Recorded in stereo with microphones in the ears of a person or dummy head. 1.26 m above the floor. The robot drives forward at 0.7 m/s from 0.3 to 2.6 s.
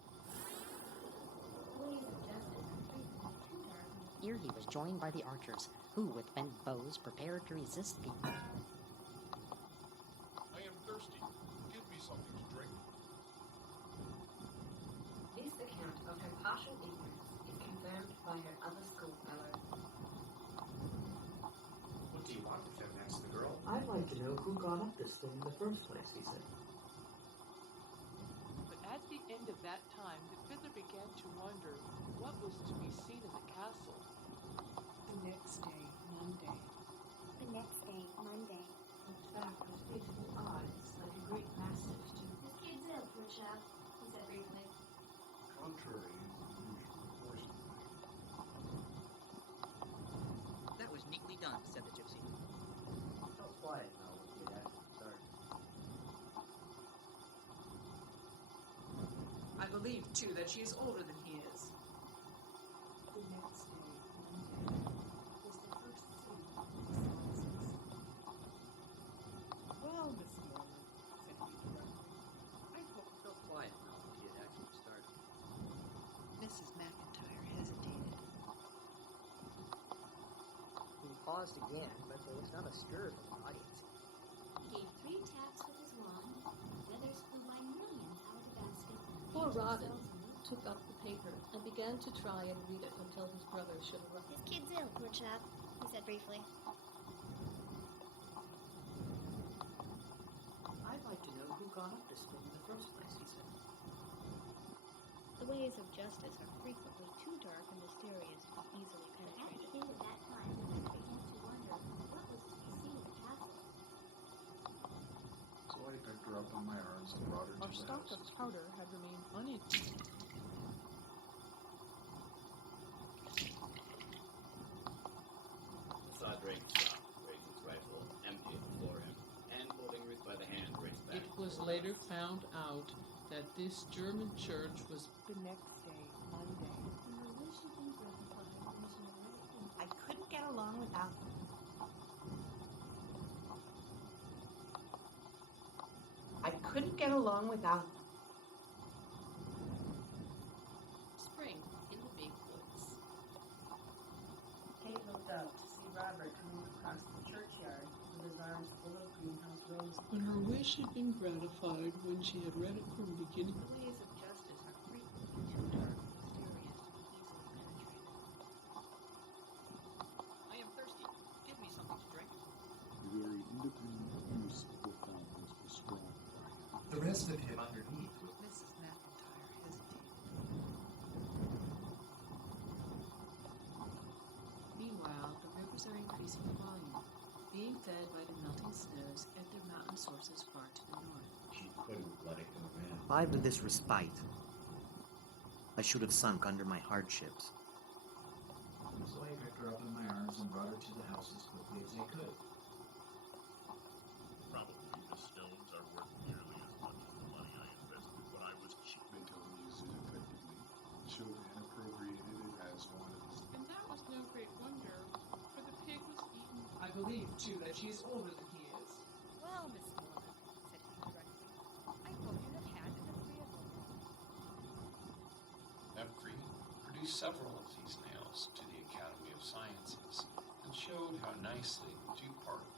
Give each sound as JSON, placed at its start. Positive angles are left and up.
{"t": 1.7, "sound": "a woman speaking", "side_deg": -20, "distance_m": 7.5}
{"t": 4.2, "sound": "a man speaking", "side_deg": 0, "distance_m": 0.6}
{"t": 8.2, "sound": "a thud", "side_deg": -10, "distance_m": 7.0}
{"t": 10.5, "sound": "a man speaking", "side_deg": 0, "distance_m": 4.5}
{"t": 15.3, "sound": "a woman speaking", "side_deg": -25, "distance_m": 8.5}
{"t": 22.1, "sound": "a man speaking", "side_deg": -55, "distance_m": 6.0}
{"t": 23.7, "sound": "a woman speaking", "side_deg": -15, "distance_m": 3.5}
{"t": 28.7, "sound": "a woman speaking", "side_deg": 0, "distance_m": 1.6}
{"t": 35.1, "sound": "a woman speaking", "side_deg": -45, "distance_m": 2.0}
{"t": 37.4, "sound": "a woman speaking", "side_deg": 15, "distance_m": 2.5}
{"t": 39.0, "sound": "a woman speaking", "side_deg": -25, "distance_m": 8.0}
{"t": 42.4, "sound": "a woman speaking", "side_deg": -30, "distance_m": 9.0}
{"t": 45.4, "sound": "a man speaking", "side_deg": -20, "distance_m": 7.5}
{"t": 50.8, "sound": "a man speaking", "side_deg": 60, "distance_m": 0.6}
{"t": 53.3, "sound": "a man speaking", "side_deg": -10, "distance_m": 8.5}
{"t": 59.6, "sound": "a woman speaking", "side_deg": -75, "distance_m": 2.5}
{"t": 63.1, "sound": "a woman speaking", "side_deg": -85, "distance_m": 3.0}
{"t": 69.8, "sound": "a woman speaking", "side_deg": 50, "distance_m": 0.9}
{"t": 73.1, "sound": "a man speaking", "side_deg": -65, "distance_m": 1.9}
{"t": 76.4, "sound": "a woman speaking", "side_deg": 50, "distance_m": 1.0}
{"t": 81.0, "sound": "a man speaking", "side_deg": 20, "distance_m": 1.2}
{"t": 84.6, "sound": "a woman speaking", "side_deg": -85, "distance_m": 3.5}
{"t": 89.3, "sound": "a woman speaking", "side_deg": -30, "distance_m": 1.9}
{"t": 94.3, "sound": "a woman speaking", "side_deg": -40, "distance_m": 1.4}
{"t": 100.8, "sound": "a woman speaking", "side_deg": -50, "distance_m": 2.5}
{"t": 105.4, "sound": "a woman speaking", "side_deg": 45, "distance_m": 0.9}
{"t": 109.2, "sound": "a woman speaking", "side_deg": -80, "distance_m": 2.5}
{"t": 115.7, "sound": "a man speaking", "side_deg": -25, "distance_m": 2.5}
{"t": 117.6, "sound": "a woman speaking", "side_deg": 30, "distance_m": 0.8}
{"t": 119.7, "sound": "a splash", "side_deg": -50, "distance_m": 1.1}
{"t": 126.1, "sound": "a man speaking", "side_deg": -10, "distance_m": 4.5}
{"t": 131.1, "sound": "a woman speaking", "side_deg": 0, "distance_m": 1.6}
{"t": 135.3, "sound": "a woman speaking", "side_deg": 10, "distance_m": 0.8}
{"t": 137.1, "sound": "a woman speaking", "side_deg": -75, "distance_m": 2.5}
{"t": 139.8, "sound": "a woman speaking", "side_deg": -40, "distance_m": 1.3}
{"t": 146.4, "sound": "a woman speaking", "side_deg": 0, "distance_m": 2.0}
{"t": 151.2, "sound": "a woman speaking", "side_deg": -35, "distance_m": 2.5}
{"t": 154.8, "sound": "a woman speaking", "side_deg": -15, "distance_m": 7.0}
{"t": 160.1, "sound": "a woman speaking", "side_deg": -40, "distance_m": 2.5}
{"t": 163.6, "sound": "a woman speaking", "side_deg": -55, "distance_m": 3.5}
{"t": 170.5, "sound": "a man speaking", "side_deg": -40, "distance_m": 1.8}
{"t": 173.0, "sound": "a man speaking", "side_deg": 65, "distance_m": 0.8}
{"t": 176.9, "sound": "a man speaking", "side_deg": -55, "distance_m": 5.0}
{"t": 178.4, "sound": "a woman speaking", "side_deg": -70, "distance_m": 0.9}
{"t": 184.8, "sound": "a woman speaking", "side_deg": -80, "distance_m": 2.0}
{"t": 191.5, "sound": "a man speaking", "side_deg": -10, "distance_m": 6.0}
{"t": 193.1, "sound": "a man speaking", "side_deg": -50, "distance_m": 0.8}
{"t": 199.1, "sound": "a man speaking", "side_deg": -60, "distance_m": 6.5}
{"t": 204.5, "sound": "a man speaking", "side_deg": 80, "distance_m": 1.0}
{"t": 209.1, "sound": "a man speaking", "side_deg": -5, "distance_m": 3.5}
{"t": 213.5, "sound": "a woman speaking", "side_deg": -55, "distance_m": 2.5}
{"t": 216.8, "sound": "a woman speaking", "side_deg": -45, "distance_m": 6.5}
{"t": 219.4, "sound": "a woman speaking", "side_deg": 0, "distance_m": 1.1}
{"t": 225.9, "sound": "a man speaking", "side_deg": 0, "distance_m": 6.5}